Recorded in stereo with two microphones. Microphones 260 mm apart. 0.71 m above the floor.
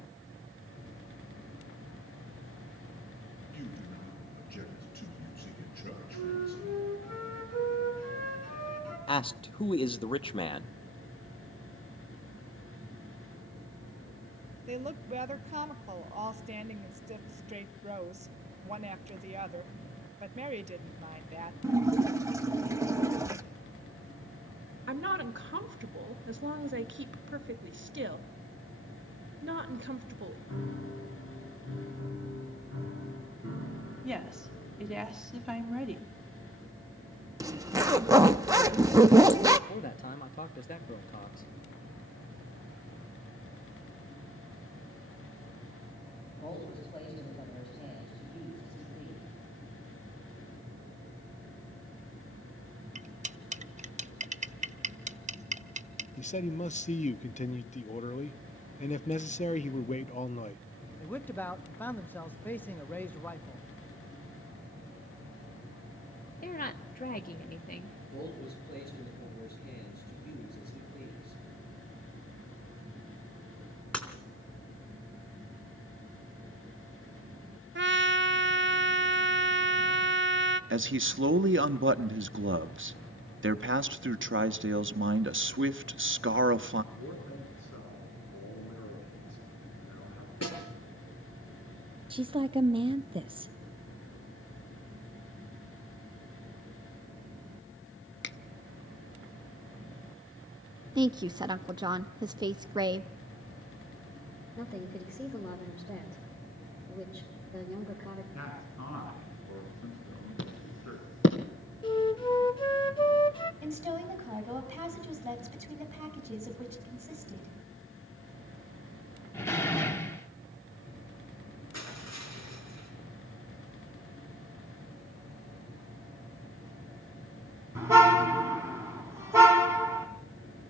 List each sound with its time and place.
3.5 s a man speaking: 35° left (ahead or behind), 8 m
6.1 s a flute: 80° left, 7 m
9.1 s a man speaking: 20° left (ahead or behind), 0.6 m
14.7 s a woman speaking: 25° right (ahead or behind), 0.7 m
21.6 s a splash: 10° right (ahead or behind), 0.6 m
24.9 s a woman speaking: 45° right (ahead or behind), 1.1 m
30.5 s a piano: 60° left (ahead or behind), 6 m
34.0 s a woman speaking: centre (ahead or behind), 1.9 m
37.4 s a zipper: 10° right (ahead or behind), 0.7 m
39.7 s a man speaking: 35° left (ahead or behind), 0.8 m
46.4 s a man speaking: 20° left (ahead or behind), 5.5 m
53.0 s cutlery clinking: 30° right (ahead or behind), 0.6 m
56.2 s a man speaking: 30° left (ahead or behind), 0.5 m
61.0 s a man speaking: 5° left (ahead or behind), 0.8 m
66.4 s a woman speaking: 35° left (ahead or behind), 1.5 m
68.1 s a man speaking: 35° left (ahead or behind), 9 m
73.9 s breaking glass: 5° left (ahead or behind), 3.5 m
77.8 s a trumpet: 45° right (ahead or behind), 0.8 m
80.7 s a man speaking: 50° right (ahead or behind), 0.8 m
86.9 s a man speaking: 85° left, 9.5 m
90.4 s a snare drum: 70° left (ahead or behind), 9 m
92.1 s a woman speaking: 20° right (ahead or behind), 0.6 m
98.2 s a finger snap: 45° left (ahead or behind), 0.7 m
101.0 s a woman speaking: 15° right (ahead or behind), 0.5 m
104.6 s a woman speaking: 10° left (ahead or behind), 3 m
108.3 s a man speaking: 85° left, 7 m
110.4 s footsteps: 50° left (ahead or behind), 2 m
111.8 s a flute: 20° left (ahead or behind), 0.7 m
113.6 s a woman speaking: 10° right (ahead or behind), 3 m
119.3 s a door slam: 10° left (ahead or behind), 1.2 m
121.7 s crushing: 85° left, 7.5 m
127.8 s a car horn: 10° right (ahead or behind), 2 m